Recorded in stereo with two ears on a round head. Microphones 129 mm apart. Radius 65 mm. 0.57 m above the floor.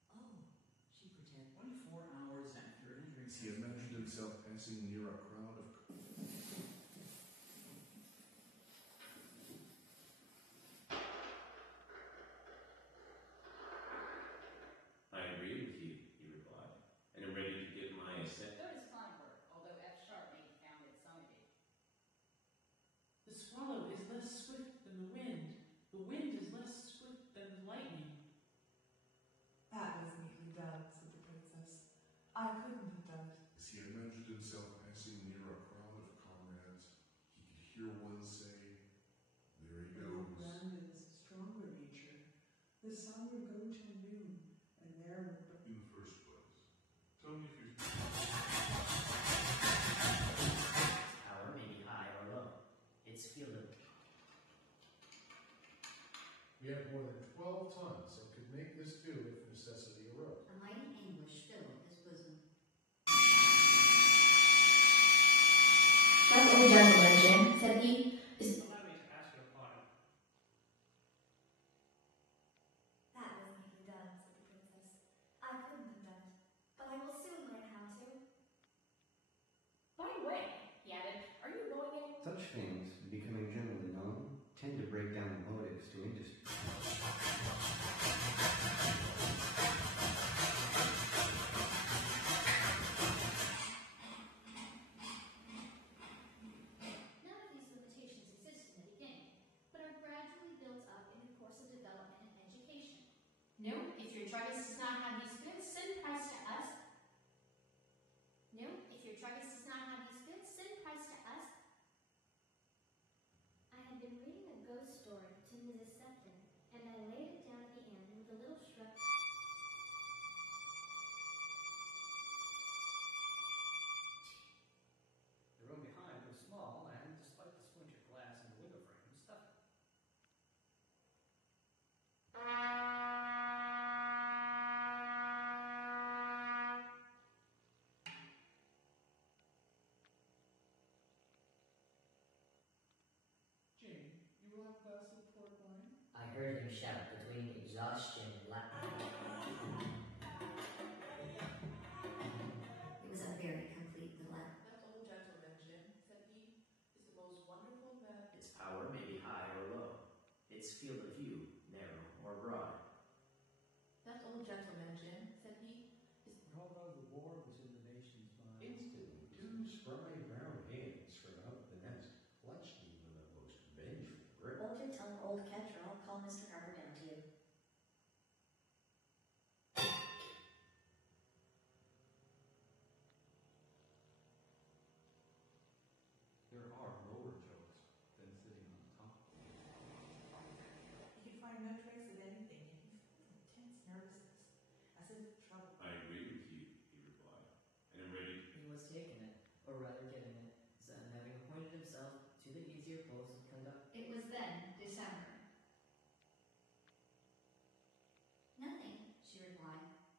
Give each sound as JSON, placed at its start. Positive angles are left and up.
{"t": 0.1, "sound": "a woman speaking", "side_deg": 15, "distance_m": 1.9}
{"t": 1.5, "sound": "a man speaking", "side_deg": 30, "distance_m": 1.7}
{"t": 3.2, "sound": "a man speaking", "side_deg": -10, "distance_m": 0.6}
{"t": 5.9, "sound": "footsteps", "side_deg": -10, "distance_m": 0.7}
{"t": 10.9, "sound": "a dropped coin", "side_deg": -45, "distance_m": 1.0}
{"t": 15.1, "sound": "a man speaking", "side_deg": 25, "distance_m": 0.8}
{"t": 18.6, "sound": "a woman speaking", "side_deg": -10, "distance_m": 1.5}
{"t": 23.3, "sound": "a woman speaking", "side_deg": -15, "distance_m": 1.0}
{"t": 29.7, "sound": "a woman speaking", "side_deg": 25, "distance_m": 1.5}
{"t": 33.5, "sound": "a man speaking", "side_deg": 30, "distance_m": 1.5}
{"t": 39.9, "sound": "a woman speaking", "side_deg": 15, "distance_m": 1.0}
{"t": 45.6, "sound": "a man speaking", "side_deg": 25, "distance_m": 1.3}
{"t": 47.8, "sound": "sawing", "side_deg": -20, "distance_m": 1.8}
{"t": 51.0, "sound": "a man speaking", "side_deg": 55, "distance_m": 1.0}
{"t": 53.7, "sound": "typing on a keyboard", "side_deg": 45, "distance_m": 0.6}
{"t": 56.6, "sound": "a man speaking", "side_deg": 20, "distance_m": 1.8}
{"t": 60.5, "sound": "a woman speaking", "side_deg": 10, "distance_m": 2.0}
{"t": 63.1, "sound": "a drill", "side_deg": 35, "distance_m": 1.5}
{"t": 66.3, "sound": "a woman speaking", "side_deg": 30, "distance_m": 1.0}
{"t": 68.6, "sound": "a man speaking", "side_deg": -25, "distance_m": 1.1}
{"t": 73.1, "sound": "a woman speaking", "side_deg": 10, "distance_m": 1.6}
{"t": 80.0, "sound": "a woman speaking", "side_deg": 25, "distance_m": 0.9}
{"t": 82.2, "sound": "a man speaking", "side_deg": -20, "distance_m": 0.6}
{"t": 86.5, "sound": "sawing", "side_deg": 5, "distance_m": 1.7}
{"t": 92.5, "sound": "a squeak", "side_deg": 10, "distance_m": 1.2}
{"t": 97.2, "sound": "a woman speaking", "side_deg": -15, "distance_m": 1.1}
{"t": 103.6, "sound": "a woman speaking", "side_deg": 30, "distance_m": 1.3}
{"t": 108.5, "sound": "a woman speaking", "side_deg": -20, "distance_m": 0.6}
{"t": 113.7, "sound": "a woman speaking", "side_deg": 0, "distance_m": 1.5}
{"t": 119.0, "sound": "a violin", "side_deg": 85, "distance_m": 0.5}
{"t": 124.2, "sound": "whispering", "side_deg": -10, "distance_m": 1.0}
{"t": 125.6, "sound": "a man speaking", "side_deg": 0, "distance_m": 0.8}
{"t": 132.3, "sound": "a trumpet", "side_deg": -80, "distance_m": 0.8}
{"t": 138.1, "sound": "a snare drum", "side_deg": -45, "distance_m": 0.5}
{"t": 143.8, "sound": "a woman speaking", "side_deg": -30, "distance_m": 0.8}
{"t": 146.1, "sound": "a man speaking", "side_deg": -30, "distance_m": 1.1}
{"t": 148.7, "sound": "singing", "side_deg": 0, "distance_m": 0.7}
{"t": 153.0, "sound": "a woman speaking", "side_deg": -10, "distance_m": 1.6}
{"t": 154.6, "sound": "a woman speaking", "side_deg": 15, "distance_m": 1.9}
{"t": 158.3, "sound": "a man speaking", "side_deg": -20, "distance_m": 0.9}
{"t": 164.1, "sound": "a woman speaking", "side_deg": 10, "distance_m": 0.7}
{"t": 166.5, "sound": "a man speaking", "side_deg": 20, "distance_m": 0.6}
{"t": 168.6, "sound": "a man speaking", "side_deg": -10, "distance_m": 1.7}
{"t": 174.6, "sound": "a woman speaking", "side_deg": 0, "distance_m": 1.3}
{"t": 179.8, "sound": "a bell", "side_deg": 20, "distance_m": 1.6}
{"t": 186.5, "sound": "a man speaking", "side_deg": 20, "distance_m": 0.7}
{"t": 189.3, "sound": "boiling", "side_deg": -35, "distance_m": 1.4}
{"t": 191.2, "sound": "a woman speaking", "side_deg": -25, "distance_m": 1.4}
{"t": 195.8, "sound": "a man speaking", "side_deg": -30, "distance_m": 1.6}
{"t": 198.5, "sound": "a man speaking", "side_deg": 20, "distance_m": 0.7}
{"t": 203.9, "sound": "a woman speaking", "side_deg": -35, "distance_m": 1.4}
{"t": 208.6, "sound": "a woman speaking", "side_deg": -5, "distance_m": 1.9}